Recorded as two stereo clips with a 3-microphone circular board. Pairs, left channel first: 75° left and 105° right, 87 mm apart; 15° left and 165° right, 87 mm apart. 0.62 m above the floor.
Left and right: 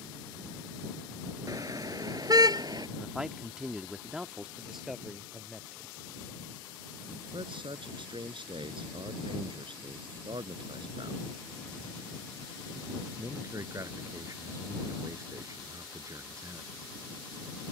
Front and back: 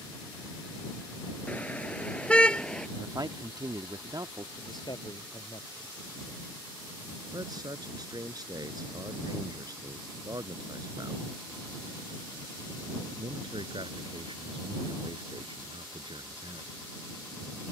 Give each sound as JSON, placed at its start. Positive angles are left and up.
{"t": 1.5, "sound": "a car horn", "azimuth_deg": -55}
{"t": 3.0, "sound": "a man speaking", "azimuth_deg": 175}
{"t": 4.6, "sound": "a man speaking", "azimuth_deg": -20}
{"t": 7.3, "sound": "a man speaking", "azimuth_deg": -125}
{"t": 13.2, "sound": "a man speaking", "azimuth_deg": -155}